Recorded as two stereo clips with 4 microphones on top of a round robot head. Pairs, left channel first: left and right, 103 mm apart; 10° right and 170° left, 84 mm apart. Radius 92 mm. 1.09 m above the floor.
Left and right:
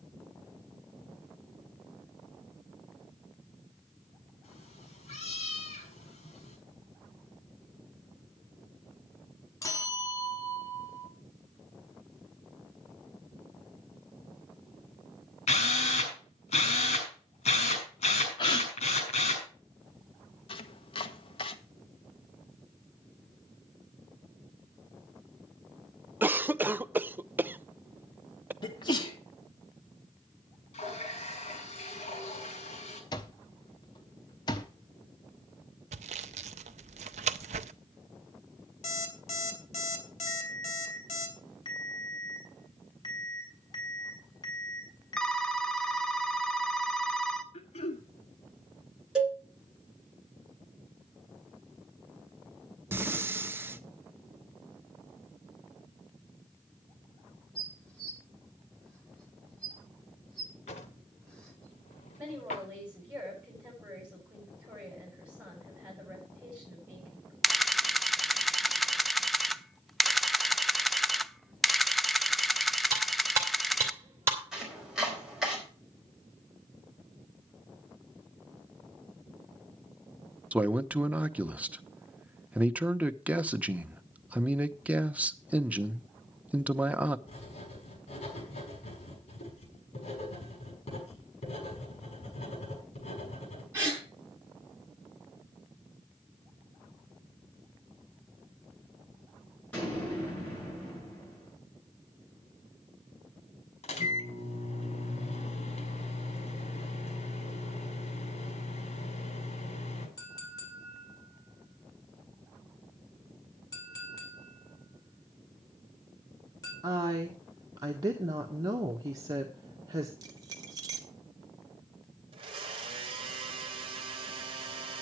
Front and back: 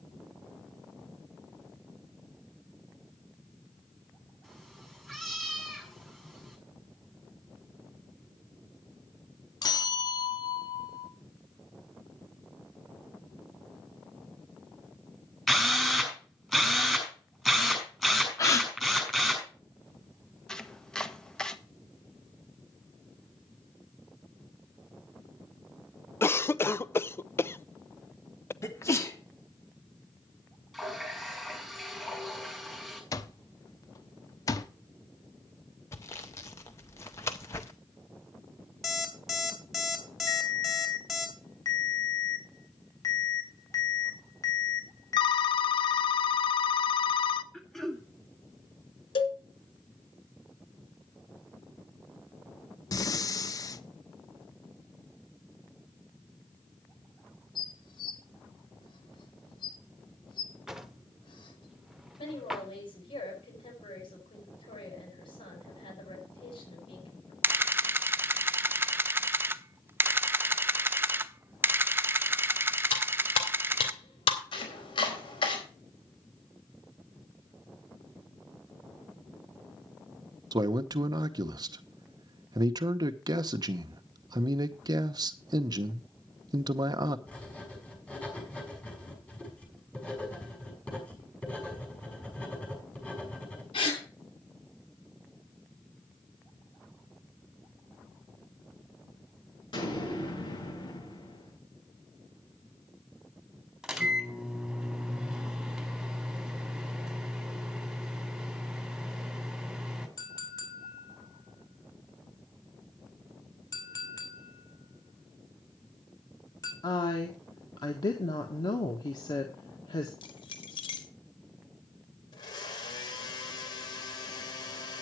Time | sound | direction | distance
4.4 | a cat meowing | 75° left | 6.5 m
9.6 | a bell | 25° left | 1.3 m
15.5 | a drill | 80° left | 6 m
18.4 | a gasp | 40° left | 1.4 m
20.5 | chopping | 70° left | 1.4 m
26.2 | a cough | 35° right | 0.6 m
28.6 | a sneeze | 45° left | 3 m
30.7 | a running tap | 75° left | 7 m
33.1 | an alarm clock | 35° left | 0.9 m
35.9 | sawing | 80° right | 0.5 m
38.8 | an alarm clock | 80° left | 3.5 m
40.3 | a ringtone | 35° left | 3.5 m
45.2 | a phone ringing | 5° left | 0.7 m
47.5 | throat clearing | 75° left | 1.9 m
49.1 | a cowbell | 5° right | 2.5 m
52.9 | breathing | 30° right | 0.9 m
57.5 | dishes clattering | 5° left | 2.5 m
60.7 | a drawer | 85° left | 1.1 m
62.2 | a woman speaking | 10° right | 8.5 m
67.4 | a camera shutter | straight behind | 0.8 m
72.9 | cutlery clinking | 20° right | 3 m
74.5 | chopping | 5° right | 4 m
80.5 | a man speaking | 165° right | 0.9 m
87.3 | writing | 65° left | 6 m
93.7 | a gasp | 20° right | 8.5 m
99.7 | an explosion | 10° left | 8 m
103.8 | a microwave | 85° left | 3.5 m
110.2 | a clink | 30° left | 3.5 m
116.8 | a woman speaking | 35° right | 1.5 m
120.2 | keys jangling | 35° right | 1.3 m
122.3 | a blender | 45° right | 1.6 m